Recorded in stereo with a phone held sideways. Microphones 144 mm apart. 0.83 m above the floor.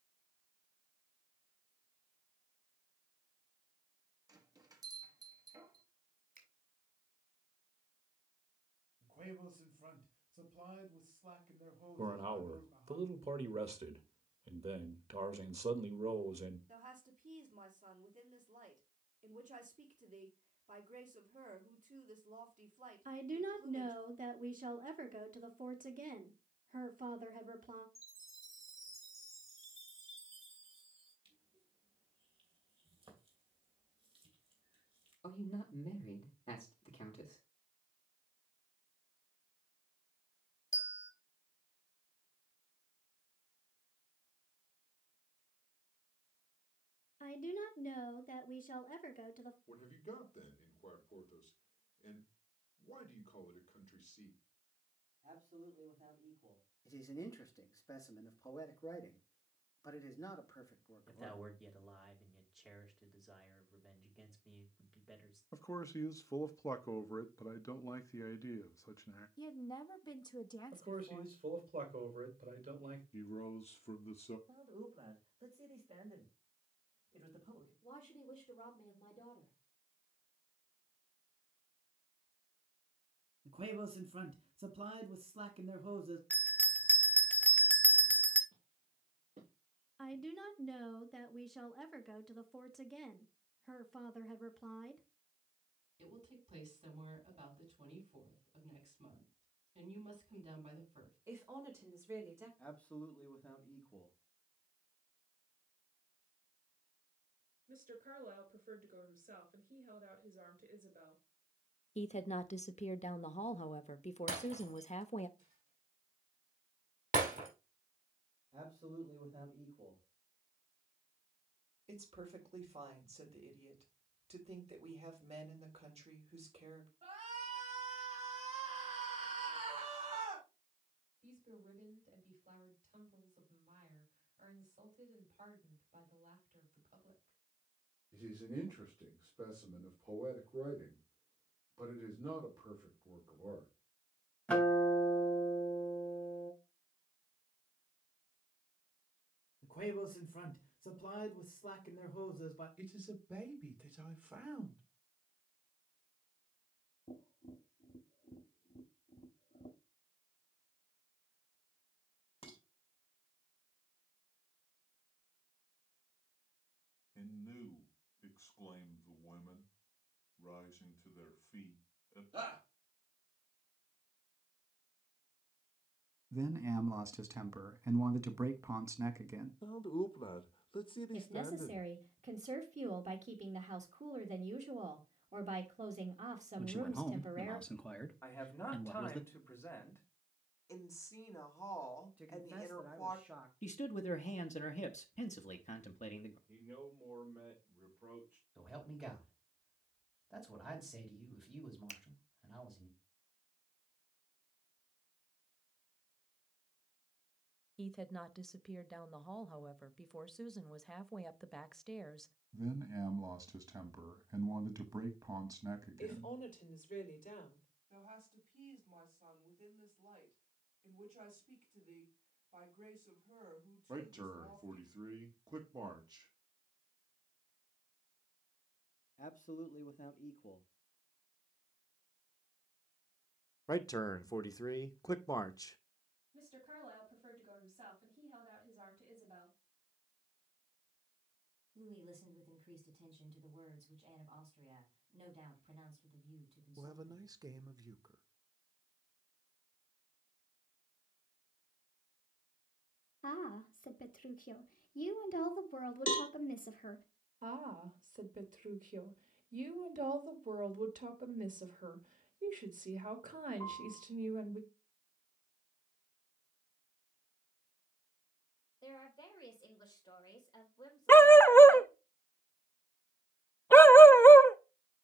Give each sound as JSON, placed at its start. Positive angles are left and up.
{"t": 4.3, "sound": "a bell", "side_deg": -25, "distance_m": 1.1}
{"t": 6.3, "sound": "a finger snap", "side_deg": -80, "distance_m": 2.5}
{"t": 9.0, "sound": "a man speaking", "side_deg": -65, "distance_m": 1.9}
{"t": 12.0, "sound": "a man speaking", "side_deg": -50, "distance_m": 1.1}
{"t": 16.7, "sound": "a woman speaking", "side_deg": -60, "distance_m": 2.0}
{"t": 23.1, "sound": "a woman speaking", "side_deg": -65, "distance_m": 1.8}
{"t": 27.9, "sound": "a chime", "side_deg": -45, "distance_m": 5.5}
{"t": 31.2, "sound": "crushing", "side_deg": -35, "distance_m": 2.5}
{"t": 35.2, "sound": "a man speaking", "side_deg": 45, "distance_m": 2.0}
{"t": 40.7, "sound": "a bell", "side_deg": 55, "distance_m": 0.7}
{"t": 47.2, "sound": "a woman speaking", "side_deg": 65, "distance_m": 1.6}
{"t": 49.7, "sound": "a man speaking", "side_deg": 55, "distance_m": 2.0}
{"t": 55.2, "sound": "a man speaking", "side_deg": -60, "distance_m": 5.0}
{"t": 56.9, "sound": "a man speaking", "side_deg": 25, "distance_m": 1.6}
{"t": 61.1, "sound": "a man speaking", "side_deg": 0, "distance_m": 2.5}
{"t": 65.5, "sound": "a man speaking", "side_deg": 20, "distance_m": 0.7}
{"t": 69.4, "sound": "a woman speaking", "side_deg": 30, "distance_m": 0.8}
{"t": 70.7, "sound": "a man speaking", "side_deg": -80, "distance_m": 2.5}
{"t": 73.1, "sound": "a man speaking", "side_deg": 45, "distance_m": 0.6}
{"t": 74.5, "sound": "a man speaking", "side_deg": -45, "distance_m": 3.5}
{"t": 77.8, "sound": "a woman speaking", "side_deg": 40, "distance_m": 2.0}
{"t": 83.5, "sound": "a man speaking", "side_deg": -55, "distance_m": 1.4}
{"t": 86.3, "sound": "a bell", "side_deg": 10, "distance_m": 0.7}
{"t": 88.5, "sound": "footsteps", "side_deg": -55, "distance_m": 5.0}
{"t": 90.0, "sound": "a woman speaking", "side_deg": 0, "distance_m": 0.9}
{"t": 96.0, "sound": "a woman speaking", "side_deg": -50, "distance_m": 6.0}
{"t": 101.3, "sound": "a woman speaking", "side_deg": -20, "distance_m": 3.0}
{"t": 102.6, "sound": "a man speaking", "side_deg": 10, "distance_m": 1.8}
{"t": 107.7, "sound": "a woman speaking", "side_deg": -75, "distance_m": 3.5}
{"t": 112.0, "sound": "a woman speaking", "side_deg": 50, "distance_m": 0.7}
{"t": 114.3, "sound": "breaking glass", "side_deg": -70, "distance_m": 5.0}
{"t": 118.5, "sound": "a man speaking", "side_deg": -40, "distance_m": 4.0}
{"t": 121.9, "sound": "a woman speaking", "side_deg": -45, "distance_m": 2.5}
{"t": 127.0, "sound": "a shout", "side_deg": -45, "distance_m": 5.5}
{"t": 131.2, "sound": "a woman speaking", "side_deg": -70, "distance_m": 5.0}
{"t": 138.1, "sound": "a man speaking", "side_deg": -25, "distance_m": 2.5}
{"t": 144.5, "sound": "a guitar", "side_deg": 10, "distance_m": 3.0}
{"t": 149.6, "sound": "a man speaking", "side_deg": 70, "distance_m": 1.6}
{"t": 152.8, "sound": "a man speaking", "side_deg": -10, "distance_m": 2.0}
{"t": 157.1, "sound": "tapping", "side_deg": 60, "distance_m": 0.8}
{"t": 162.4, "sound": "dishes clattering", "side_deg": 40, "distance_m": 2.0}
{"t": 167.2, "sound": "a man speaking", "side_deg": 20, "distance_m": 3.0}
{"t": 172.3, "sound": "a shout", "side_deg": -35, "distance_m": 4.5}
{"t": 176.3, "sound": "a man speaking", "side_deg": -20, "distance_m": 0.9}
{"t": 179.6, "sound": "a man speaking", "side_deg": 35, "distance_m": 0.8}
{"t": 181.1, "sound": "a woman speaking", "side_deg": -55, "distance_m": 1.3}
{"t": 186.6, "sound": "a man speaking", "side_deg": 5, "distance_m": 0.9}
{"t": 188.2, "sound": "a man speaking", "side_deg": 15, "distance_m": 2.0}
{"t": 190.7, "sound": "a woman speaking", "side_deg": 20, "distance_m": 2.0}
{"t": 192.2, "sound": "a man speaking", "side_deg": -10, "distance_m": 1.2}
{"t": 193.6, "sound": "a man speaking", "side_deg": 55, "distance_m": 0.7}
{"t": 196.5, "sound": "a man speaking", "side_deg": -20, "distance_m": 3.0}
{"t": 198.6, "sound": "a man speaking", "side_deg": -5, "distance_m": 4.0}
{"t": 201.9, "sound": "a finger snap", "side_deg": 55, "distance_m": 0.8}
{"t": 207.8, "sound": "a woman speaking", "side_deg": 0, "distance_m": 0.6}
{"t": 212.5, "sound": "a man speaking", "side_deg": -25, "distance_m": 0.9}
{"t": 216.0, "sound": "a woman speaking", "side_deg": 70, "distance_m": 2.5}
{"t": 217.9, "sound": "a woman speaking", "side_deg": -65, "distance_m": 4.5}
{"t": 223.9, "sound": "a man speaking", "side_deg": -30, "distance_m": 1.2}
{"t": 229.2, "sound": "a man speaking", "side_deg": 60, "distance_m": 0.7}
{"t": 233.7, "sound": "a man speaking", "side_deg": 25, "distance_m": 0.6}
{"t": 236.3, "sound": "a woman speaking", "side_deg": -40, "distance_m": 5.0}
{"t": 241.8, "sound": "a woman speaking", "side_deg": -45, "distance_m": 5.5}
{"t": 246.8, "sound": "a man speaking", "side_deg": -25, "distance_m": 0.7}
{"t": 253.2, "sound": "a woman speaking", "side_deg": 70, "distance_m": 1.2}
{"t": 256.1, "sound": "a cowbell", "side_deg": 60, "distance_m": 1.0}
{"t": 257.4, "sound": "a woman speaking", "side_deg": -65, "distance_m": 1.4}
{"t": 263.6, "sound": "a piano", "side_deg": 30, "distance_m": 4.5}
{"t": 268.8, "sound": "a woman speaking", "side_deg": 30, "distance_m": 3.0}
{"t": 271.1, "sound": "a dog barking", "side_deg": 15, "distance_m": 0.5}